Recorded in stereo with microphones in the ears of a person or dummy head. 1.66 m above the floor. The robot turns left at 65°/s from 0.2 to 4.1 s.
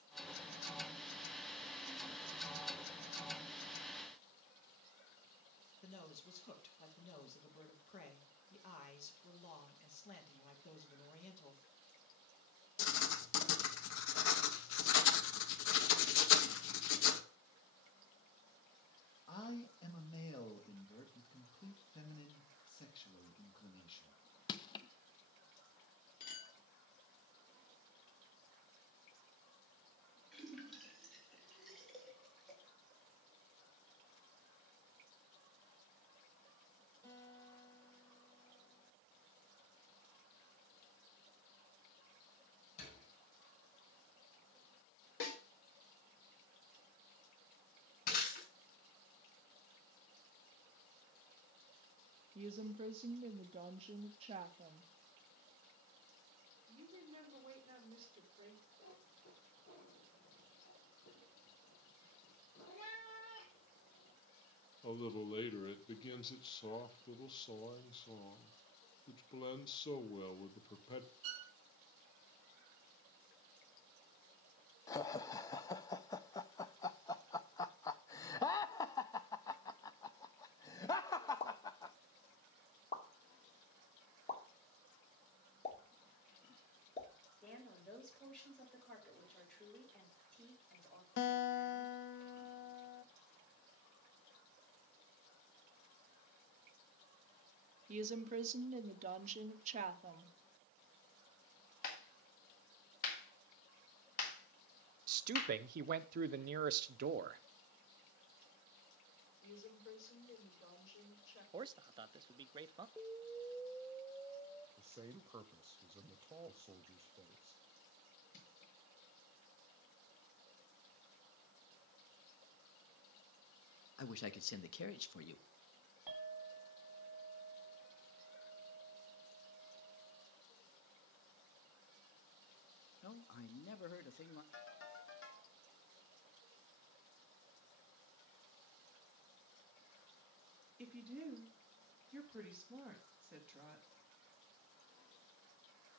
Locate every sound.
5.8 s a man speaking: 45° left (ahead or behind), 2.5 m
12.8 s writing: 75° left (ahead or behind), 1.2 m
19.3 s a man speaking: 30° left (ahead or behind), 2 m
24.5 s crushing: 30° left (ahead or behind), 0.6 m
26.2 s a clink: 55° left (ahead or behind), 4 m
30.3 s a splash: 5° left (ahead or behind), 3.5 m
37.0 s a guitar: 15° left (ahead or behind), 5.5 m
42.8 s a door slam: 45° left (ahead or behind), 5 m
45.2 s a snare drum: 70° left (ahead or behind), 4 m
48.1 s breaking glass: 50° left (ahead or behind), 5.5 m
52.4 s a woman speaking: 30° right (ahead or behind), 0.8 m
56.7 s a woman speaking: 30° right (ahead or behind), 4.5 m
58.8 s a cat meowing: 45° left (ahead or behind), 5.5 m
64.8 s a man speaking: 30° left (ahead or behind), 1.2 m
71.2 s a violin: 35° right (ahead or behind), 1.8 m
74.9 s laughter: 20° left (ahead or behind), 0.7 m
81.4 s a pop: 40° left (ahead or behind), 2 m
87.4 s a woman speaking: 10° left (ahead or behind), 7 m
91.2 s a guitar: 55° left (ahead or behind), 0.7 m
97.9 s a woman speaking: 35° right (ahead or behind), 1.1 m
101.8 s a clap: 55° left (ahead or behind), 3 m
105.1 s a man speaking: 50° right (ahead or behind), 0.6 m
109.4 s a woman speaking: 70° left (ahead or behind), 4 m
111.5 s a man speaking: 25° right (ahead or behind), 0.5 m
113.0 s an explosion: centre (ahead or behind), 0.5 m
114.8 s a man speaking: 20° right (ahead or behind), 0.6 m
118.3 s crushing: 50° left (ahead or behind), 6 m
124.0 s a man speaking: 80° left, 0.9 m
126.1 s a clink: 5° right (ahead or behind), 4 m
133.0 s a man speaking: 55° left (ahead or behind), 0.6 m
134.5 s a ringtone: 70° left (ahead or behind), 3 m
140.8 s a woman speaking: centre (ahead or behind), 3 m